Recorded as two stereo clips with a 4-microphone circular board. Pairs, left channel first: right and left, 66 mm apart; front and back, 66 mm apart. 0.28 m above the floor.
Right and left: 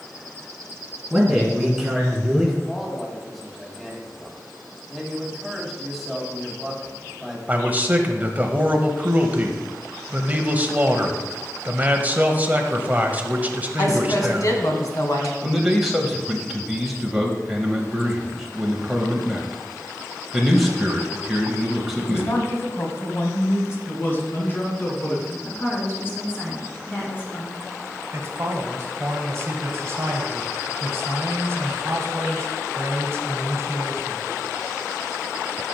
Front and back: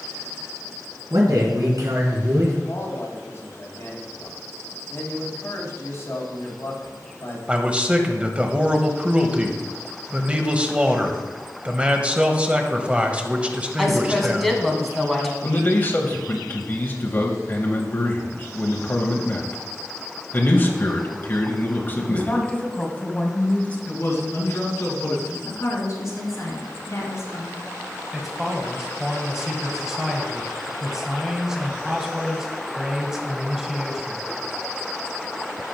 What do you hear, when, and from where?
1.1 s a man speaking: 175° left, 2.5 m
2.7 s a man speaking: straight ahead, 1.9 m
7.5 s a man speaking: 125° left, 1.0 m
13.8 s a woman speaking: 90° right, 1.8 m
15.4 s a man speaking: 5° left, 1.0 m
21.9 s a woman speaking: 65° right, 1.6 m
23.9 s a man speaking: 40° right, 2.5 m
25.4 s a woman speaking: 40° right, 3.5 m
28.1 s a man speaking: 100° left, 1.6 m